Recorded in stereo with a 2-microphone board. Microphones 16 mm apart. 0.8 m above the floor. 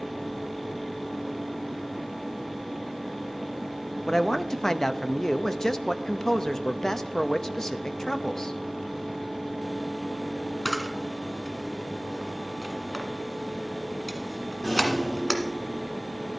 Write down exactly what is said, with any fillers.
What I wanted to find out from you was just what composers were best for which specific troubles.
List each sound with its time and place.
4.1 s a man speaking: 30° left (ahead or behind), 0.6 m
10.7 s a camera shutter: 10° left (ahead or behind), 1.5 m
14.6 s a rattle: 50° left (ahead or behind), 2.5 m